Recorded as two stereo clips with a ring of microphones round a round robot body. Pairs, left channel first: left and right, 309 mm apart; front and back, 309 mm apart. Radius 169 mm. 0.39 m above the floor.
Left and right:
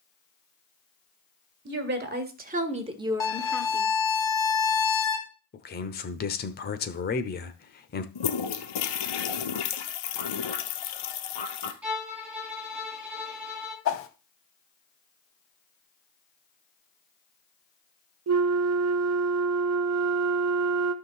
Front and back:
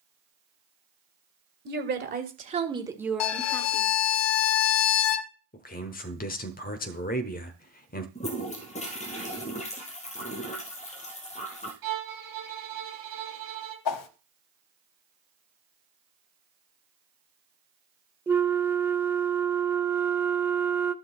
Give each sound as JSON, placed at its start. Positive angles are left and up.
{"t": 1.6, "sound": "a woman speaking", "azimuth_deg": -135, "distance_m": 2.0}
{"t": 3.2, "sound": "a violin", "azimuth_deg": 10, "distance_m": 0.5}
{"t": 5.5, "sound": "a man speaking", "azimuth_deg": 45, "distance_m": 0.9}
{"t": 8.2, "sound": "a toilet flushing", "azimuth_deg": 70, "distance_m": 1.5}
{"t": 11.8, "sound": "a violin", "azimuth_deg": -175, "distance_m": 5.0}
{"t": 13.8, "sound": "a whoosh", "azimuth_deg": 35, "distance_m": 0.7}
{"t": 18.3, "sound": "a flute", "azimuth_deg": -100, "distance_m": 0.8}